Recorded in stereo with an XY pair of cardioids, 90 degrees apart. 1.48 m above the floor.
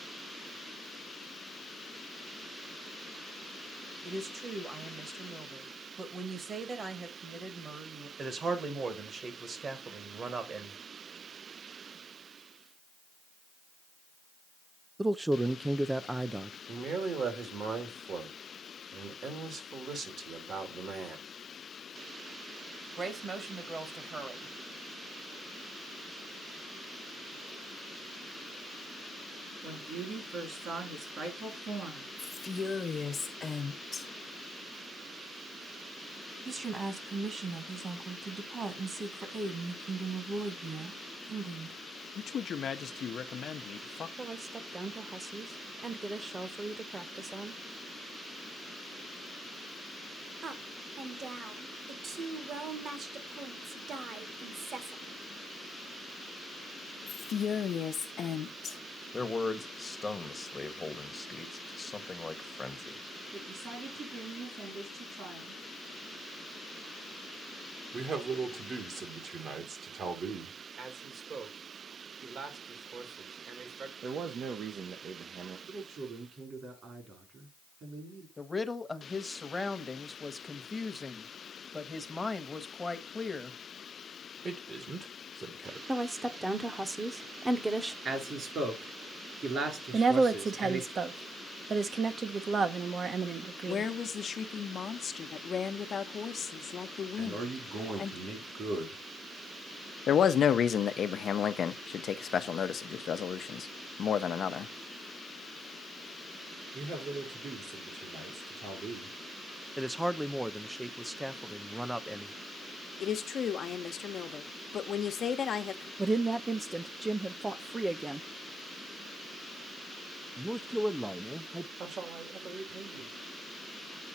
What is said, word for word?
It is true I am Mister Milburn, but when you say that I have committed murder, you... It is hardly more than a shapeless scaffolding run up and... Little children came to that eye doctor. He merely let his mind float in an endless felicity about the man. Grace motioned the girls to hurry. When Beauty first saw his frightful form, furious and... Tristram asked permission of his uncle to depart and seek for aid in the kingdom of Lorgia, England. Which would your majesty recommend me? Shall I step down to Hussey's and get a shell for you to practice on? Up and down, the two well-matched opponents died incessantly. Furious and... Their words stung the slave-holding states to something like frenzy. They decided to bring the offenders to trial. We have little to do, said the two knights, to tell thee. As he spoke, he lashed his horses, and they struck... There was no reason that Abraham... Little children came to that eye doctor, and they knew... The riddle of his surroundings was confusing, but his mind was quite clear. It isn't, said the caterpillar. Shall I step down to Hussey's and get a... Sh- As he spoke, he lashed his Benevolence horses, attends they... both, but is connected with love in a more eminent degree. Where was the shrieking monster that ran without horses like the wind? And are you going and... to make good? There was no reason that Abraham Lincoln should take special notice of these resolutions, more than another. We have little to do, said the two knights, to tell thee. It is hardly more than a shapeless scaffolding run up any. It is true I am Mister Milburn, but when you say that I have... But in that instant, Jim had fought free again. North Carolina had... How shall I ever repay you?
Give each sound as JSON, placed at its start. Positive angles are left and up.
{"t": 4.0, "sound": "a woman speaking", "azimuth_deg": -45, "distance_m": 1.8}
{"t": 8.2, "sound": "a man speaking", "azimuth_deg": -50, "distance_m": 1.8}
{"t": 15.0, "sound": "a man speaking", "azimuth_deg": -20, "distance_m": 0.5}
{"t": 16.7, "sound": "a man speaking", "azimuth_deg": -65, "distance_m": 2.5}
{"t": 23.0, "sound": "a woman speaking", "azimuth_deg": -50, "distance_m": 1.9}
{"t": 29.6, "sound": "a woman speaking", "azimuth_deg": -60, "distance_m": 3.0}
{"t": 32.2, "sound": "a woman speaking", "azimuth_deg": 45, "distance_m": 1.4}
{"t": 36.5, "sound": "a woman speaking", "azimuth_deg": -45, "distance_m": 1.9}
{"t": 42.1, "sound": "a man speaking", "azimuth_deg": 60, "distance_m": 0.9}
{"t": 44.2, "sound": "a woman speaking", "azimuth_deg": -30, "distance_m": 1.3}
{"t": 50.4, "sound": "a woman speaking", "azimuth_deg": -55, "distance_m": 1.8}
{"t": 57.1, "sound": "a woman speaking", "azimuth_deg": 65, "distance_m": 0.9}
{"t": 59.1, "sound": "a man speaking", "azimuth_deg": 25, "distance_m": 1.2}
{"t": 63.3, "sound": "a woman speaking", "azimuth_deg": -60, "distance_m": 3.0}
{"t": 67.9, "sound": "a man speaking", "azimuth_deg": -65, "distance_m": 2.0}
{"t": 70.8, "sound": "a man speaking", "azimuth_deg": -60, "distance_m": 2.0}
{"t": 74.0, "sound": "a man speaking", "azimuth_deg": -65, "distance_m": 1.1}
{"t": 75.7, "sound": "a man speaking", "azimuth_deg": -65, "distance_m": 4.0}
{"t": 78.4, "sound": "a woman speaking", "azimuth_deg": 20, "distance_m": 1.3}
{"t": 84.4, "sound": "a man speaking", "azimuth_deg": -45, "distance_m": 1.5}
{"t": 85.9, "sound": "a woman speaking", "azimuth_deg": -20, "distance_m": 1.1}
{"t": 88.0, "sound": "a man speaking", "azimuth_deg": -60, "distance_m": 3.0}
{"t": 89.9, "sound": "a woman speaking", "azimuth_deg": -50, "distance_m": 1.1}
{"t": 93.7, "sound": "a woman speaking", "azimuth_deg": 55, "distance_m": 1.1}
{"t": 97.2, "sound": "a man speaking", "azimuth_deg": -65, "distance_m": 4.0}
{"t": 100.1, "sound": "a man speaking", "azimuth_deg": 60, "distance_m": 0.9}
{"t": 106.7, "sound": "a man speaking", "azimuth_deg": -65, "distance_m": 4.0}
{"t": 109.8, "sound": "a man speaking", "azimuth_deg": -10, "distance_m": 0.5}
{"t": 113.0, "sound": "a woman speaking", "azimuth_deg": 60, "distance_m": 1.1}
{"t": 116.0, "sound": "a woman speaking", "azimuth_deg": -25, "distance_m": 0.5}
{"t": 120.4, "sound": "a man speaking", "azimuth_deg": -15, "distance_m": 0.7}
{"t": 121.8, "sound": "a man speaking", "azimuth_deg": -55, "distance_m": 2.0}